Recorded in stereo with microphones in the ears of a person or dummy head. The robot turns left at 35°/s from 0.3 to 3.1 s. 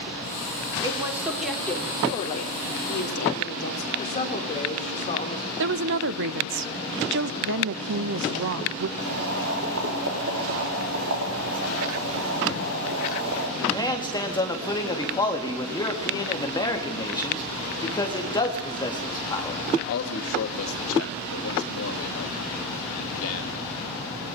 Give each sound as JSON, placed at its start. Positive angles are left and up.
{"t": 0.8, "sound": "a woman speaking", "azimuth_deg": -155, "distance_m": 4.0}
{"t": 4.0, "sound": "a woman speaking", "side_deg": 30, "distance_m": 4.0}
{"t": 5.6, "sound": "a woman speaking", "side_deg": -70, "distance_m": 0.9}
{"t": 7.4, "sound": "a woman speaking", "side_deg": -60, "distance_m": 1.0}
{"t": 9.0, "sound": "boiling", "side_deg": -70, "distance_m": 4.0}
{"t": 13.6, "sound": "a man speaking", "side_deg": 20, "distance_m": 3.5}
{"t": 19.9, "sound": "a man speaking", "side_deg": 85, "distance_m": 3.0}